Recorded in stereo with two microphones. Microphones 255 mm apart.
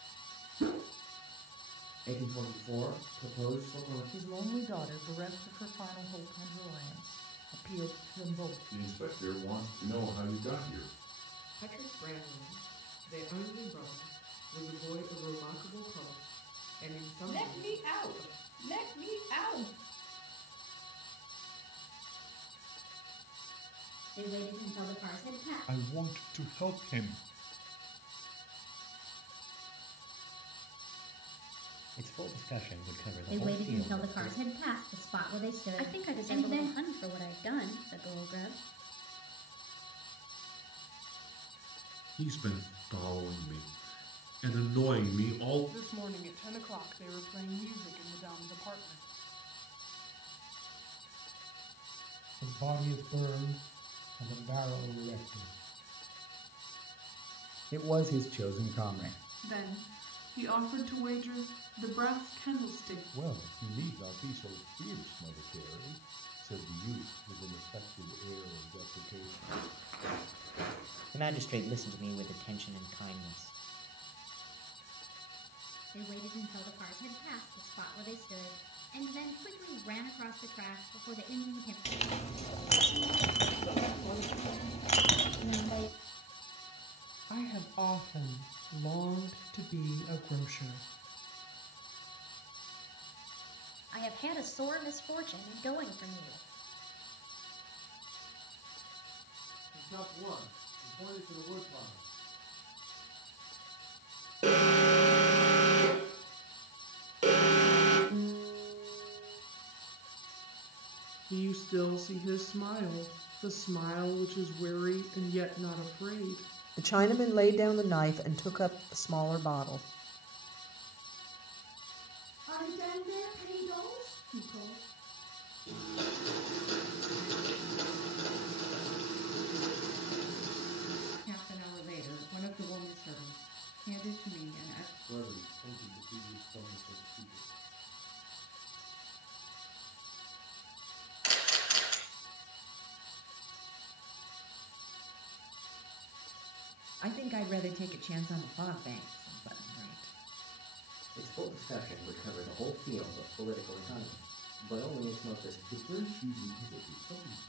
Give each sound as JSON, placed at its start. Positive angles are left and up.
{"t": 0.6, "sound": "a whoosh", "side_deg": -55, "distance_m": 2.0}
{"t": 2.1, "sound": "a man speaking", "side_deg": 0, "distance_m": 5.0}
{"t": 4.1, "sound": "a woman speaking", "side_deg": -5, "distance_m": 1.6}
{"t": 8.7, "sound": "a man speaking", "side_deg": -30, "distance_m": 9.0}
{"t": 11.6, "sound": "a woman speaking", "side_deg": 25, "distance_m": 3.0}
{"t": 17.3, "sound": "a woman speaking", "side_deg": 30, "distance_m": 2.0}
{"t": 24.2, "sound": "a woman speaking", "side_deg": 45, "distance_m": 7.5}
{"t": 25.7, "sound": "a man speaking", "side_deg": 40, "distance_m": 1.2}
{"t": 32.0, "sound": "a man speaking", "side_deg": 30, "distance_m": 1.5}
{"t": 33.3, "sound": "a woman speaking", "side_deg": -45, "distance_m": 1.5}
{"t": 35.8, "sound": "a woman speaking", "side_deg": 45, "distance_m": 1.5}
{"t": 42.2, "sound": "a man speaking", "side_deg": 60, "distance_m": 3.0}
{"t": 45.7, "sound": "a woman speaking", "side_deg": -5, "distance_m": 1.6}
{"t": 52.4, "sound": "a man speaking", "side_deg": -30, "distance_m": 1.9}
{"t": 57.7, "sound": "a man speaking", "side_deg": -10, "distance_m": 1.3}
{"t": 59.4, "sound": "a woman speaking", "side_deg": -55, "distance_m": 2.0}
{"t": 63.1, "sound": "a man speaking", "side_deg": -15, "distance_m": 1.3}
{"t": 69.2, "sound": "footsteps", "side_deg": 55, "distance_m": 5.5}
{"t": 71.1, "sound": "a man speaking", "side_deg": -25, "distance_m": 1.2}
{"t": 75.9, "sound": "a woman speaking", "side_deg": 40, "distance_m": 2.5}
{"t": 81.8, "sound": "a clink", "side_deg": 25, "distance_m": 0.9}
{"t": 87.3, "sound": "a woman speaking", "side_deg": 40, "distance_m": 1.2}
{"t": 93.9, "sound": "a woman speaking", "side_deg": 40, "distance_m": 1.4}
{"t": 99.7, "sound": "a man speaking", "side_deg": -20, "distance_m": 9.5}
{"t": 104.4, "sound": "an alarm", "side_deg": -30, "distance_m": 3.5}
{"t": 108.1, "sound": "a guitar", "side_deg": -60, "distance_m": 1.8}
{"t": 111.3, "sound": "a woman speaking", "side_deg": 55, "distance_m": 3.5}
{"t": 116.8, "sound": "a woman speaking", "side_deg": 10, "distance_m": 0.9}
{"t": 122.5, "sound": "a woman speaking", "side_deg": -40, "distance_m": 3.5}
{"t": 125.7, "sound": "a blender", "side_deg": 20, "distance_m": 6.0}
{"t": 131.3, "sound": "a woman speaking", "side_deg": 40, "distance_m": 1.9}
{"t": 134.9, "sound": "a man speaking", "side_deg": 5, "distance_m": 5.5}
{"t": 141.2, "sound": "a camera shutter", "side_deg": 70, "distance_m": 3.5}
{"t": 147.0, "sound": "a woman speaking", "side_deg": -45, "distance_m": 1.2}
{"t": 151.2, "sound": "a man speaking", "side_deg": 5, "distance_m": 9.0}
{"t": 155.7, "sound": "a man speaking", "side_deg": -15, "distance_m": 3.5}